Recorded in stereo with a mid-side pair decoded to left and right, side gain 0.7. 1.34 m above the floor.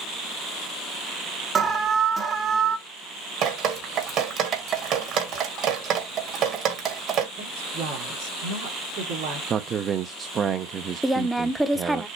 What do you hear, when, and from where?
1.6 s an alarm: 35° right, 1.0 m
3.4 s dripping: 50° right, 1.6 m
7.4 s a woman speaking: 65° right, 3 m
9.5 s a man speaking: 40° right, 0.5 m
11.0 s a woman speaking: 10° right, 0.7 m